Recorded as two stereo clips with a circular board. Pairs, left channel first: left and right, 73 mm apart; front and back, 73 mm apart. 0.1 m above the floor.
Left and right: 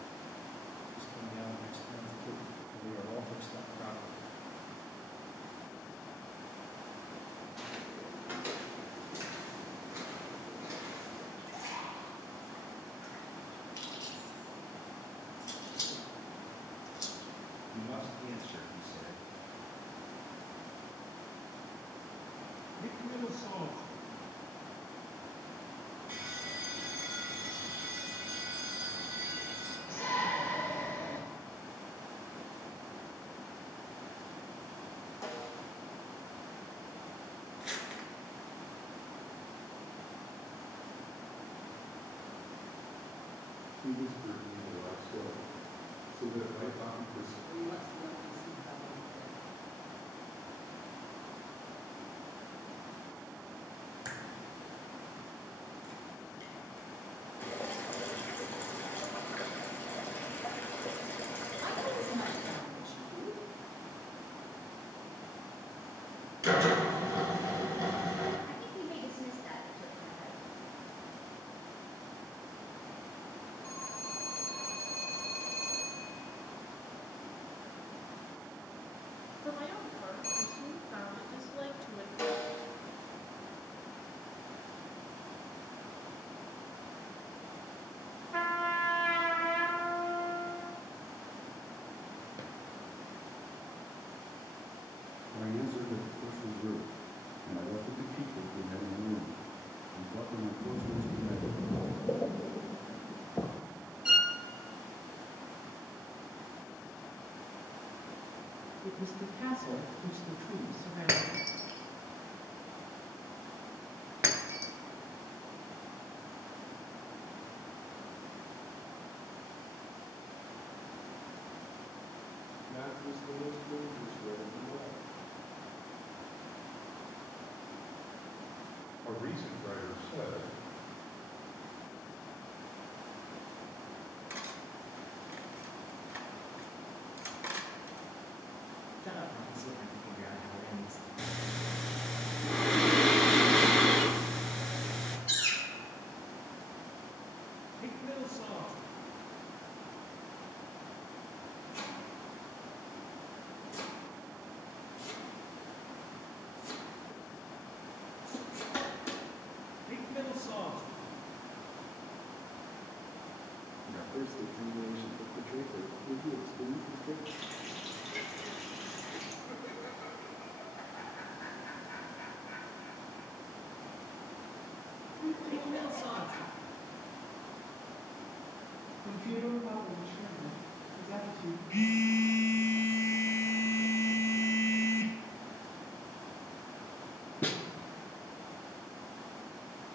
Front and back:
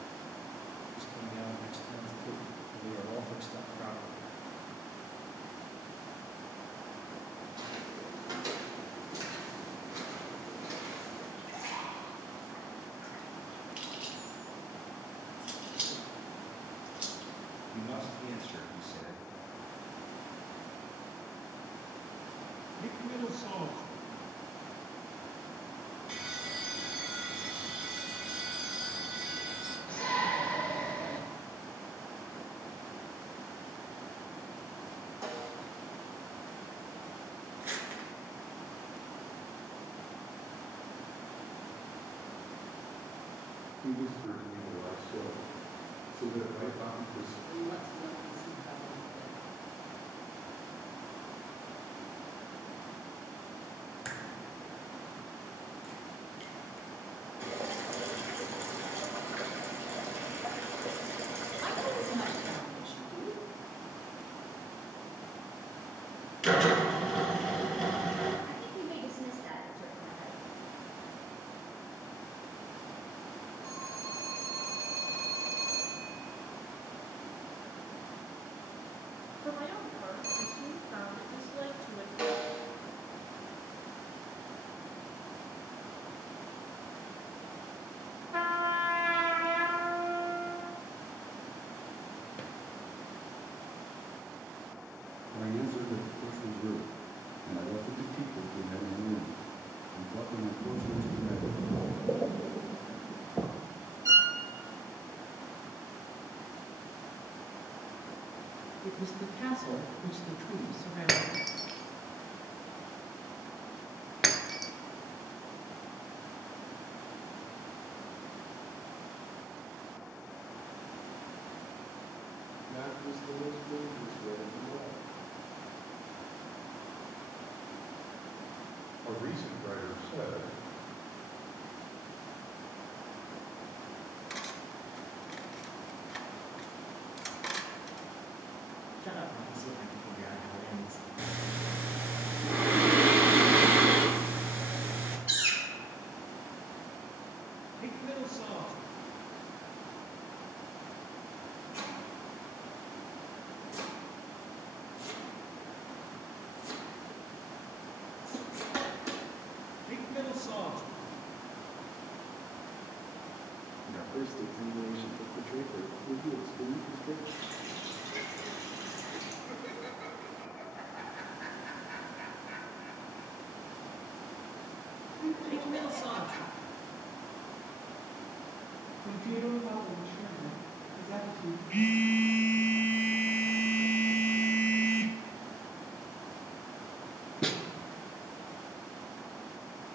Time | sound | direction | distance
1.0 | a man speaking | 115° left | 1.6 m
7.6 | footsteps | straight behind | 1.1 m
11.4 | a splash | 130° right | 3 m
13.8 | keys jangling | 110° left | 1.3 m
17.7 | a man speaking | 110° right | 1.2 m
22.8 | a man speaking | 100° left | 2.5 m
26.1 | a bell | 115° right | 1.3 m
29.9 | a shout | 55° left | 1.3 m
35.2 | a snare drum | 135° left | 1.1 m
37.6 | crumpling | 165° right | 1.5 m
43.8 | a man speaking | 120° right | 1.5 m
47.5 | a man speaking | 130° right | 2.0 m
54.0 | a crack | 90° right | 1.2 m
57.4 | dripping | 140° left | 1.0 m
61.6 | a woman speaking | 105° right | 3 m
66.4 | a drill | 90° right | 1.9 m
68.5 | a woman speaking | 140° left | 1.5 m
73.6 | a phone ringing | 140° left | 1.0 m
79.4 | a woman speaking | 170° right | 1.6 m
82.2 | a snare drum | 115° left | 1.3 m
88.3 | a trumpet | 170° left | 2.5 m
92.4 | a drawer | 65° right | 0.8 m
95.3 | a man speaking | 140° right | 2.5 m
100.6 | a splash | 110° left | 0.7 m
104.0 | a violin | 165° right | 0.6 m
108.8 | a woman speaking | 95° right | 1.5 m
111.1 | breaking glass | 85° right | 0.5 m
122.7 | a man speaking | 90° left | 1.7 m
129.0 | a man speaking | 155° left | 3 m
134.3 | cutlery clinking | 85° right | 0.8 m
139.0 | a man speaking | 55° left | 1.8 m
141.2 | breathing | 160° left | 1.0 m
145.3 | a bird | 135° left | 2.5 m
147.8 | a man speaking | 115° left | 1.6 m
151.7 | chopping | 135° left | 2.5 m
158.3 | hammering | 140° left | 3 m
159.9 | a man speaking | 105° left | 1.4 m
163.9 | a man speaking | 120° right | 1.4 m
167.2 | a running tap | straight behind | 1.6 m
169.4 | laughter | 90° left | 2.5 m
175.5 | a man speaking | 100° right | 1.2 m
179.0 | a woman speaking | 140° right | 1.8 m
181.7 | a phone buzzing | 55° left | 0.5 m
187.4 | a snare drum | 70° left | 0.9 m